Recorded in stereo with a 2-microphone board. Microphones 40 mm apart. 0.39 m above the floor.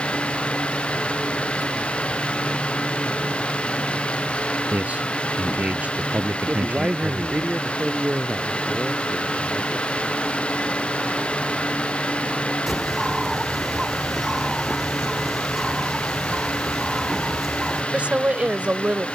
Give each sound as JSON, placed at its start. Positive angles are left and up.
{"t": 4.7, "sound": "a man speaking", "side_deg": -40}
{"t": 6.5, "sound": "a man speaking", "side_deg": -20}
{"t": 12.7, "sound": "a bird", "side_deg": -5}
{"t": 17.9, "sound": "a woman speaking", "side_deg": -35}